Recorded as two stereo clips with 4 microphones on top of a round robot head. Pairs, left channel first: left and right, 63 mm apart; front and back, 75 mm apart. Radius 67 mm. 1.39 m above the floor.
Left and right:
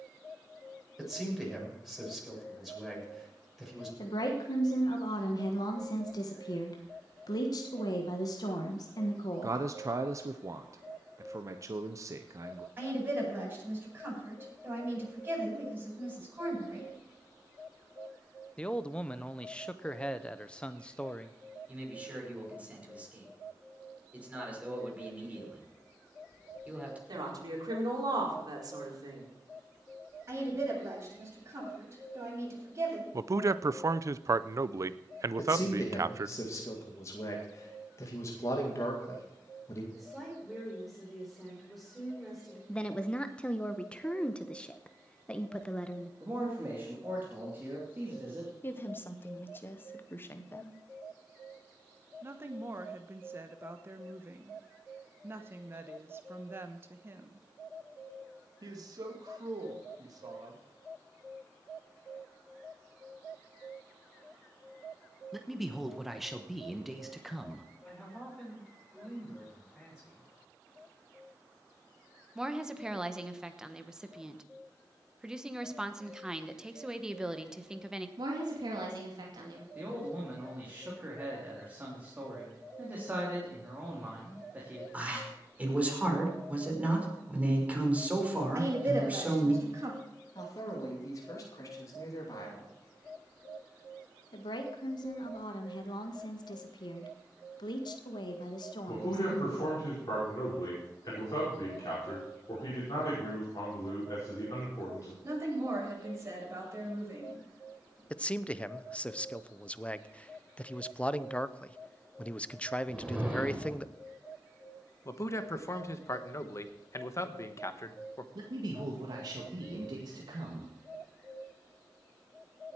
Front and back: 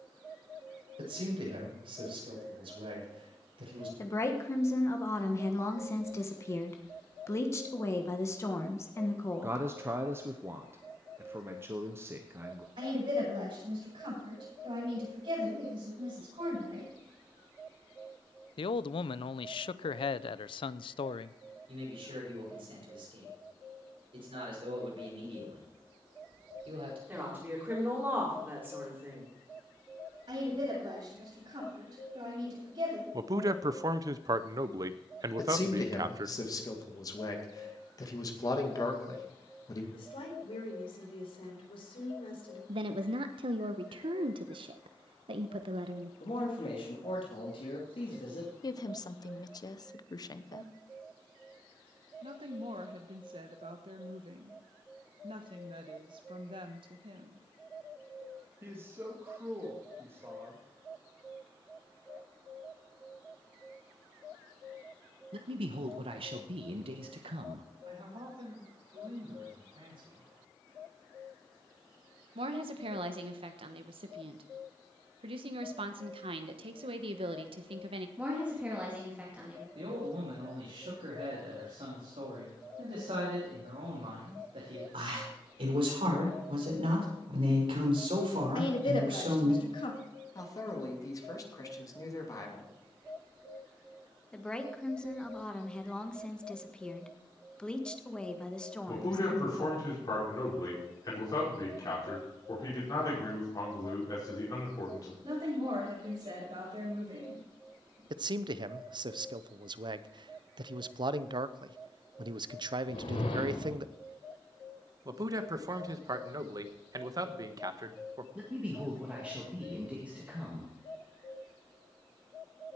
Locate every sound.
1.0 s a man speaking: 175° right, 6.5 m
4.0 s a woman speaking: 55° left, 1.2 m
9.4 s a man speaking: 125° right, 0.9 m
12.8 s a woman speaking: 150° right, 8.5 m
18.6 s a man speaking: 10° left, 0.5 m
21.7 s a man speaking: 160° right, 5.5 m
27.1 s a woman speaking: 110° right, 4.5 m
30.3 s a woman speaking: 140° right, 9 m
33.1 s a man speaking: 130° right, 0.6 m
35.4 s a man speaking: 40° left, 2 m
39.9 s a woman speaking: straight ahead, 4 m
42.7 s a woman speaking: 165° left, 0.8 m
46.2 s a man speaking: 25° right, 2.5 m
48.6 s a woman speaking: 30° left, 1.0 m
52.2 s a woman speaking: 145° right, 0.9 m
58.6 s a man speaking: 115° right, 2 m
65.3 s a man speaking: 175° right, 1.0 m
67.8 s a man speaking: 175° right, 6 m
72.3 s a woman speaking: 170° right, 1.1 m
78.2 s a woman speaking: 105° right, 2.5 m
79.8 s a man speaking: 150° right, 3.5 m
84.9 s a man speaking: 160° right, 5 m
88.5 s a woman speaking: 35° right, 2.5 m
90.3 s a man speaking: 40° left, 2.5 m
94.3 s a woman speaking: 75° left, 1.7 m
98.9 s a man speaking: 40° left, 5.5 m
105.2 s a woman speaking: 140° right, 7.5 m
108.1 s a man speaking: 160° left, 0.8 m
112.9 s a whoosh: 10° right, 1.8 m
115.0 s a man speaking: 135° left, 1.2 m
118.3 s a man speaking: 105° right, 1.9 m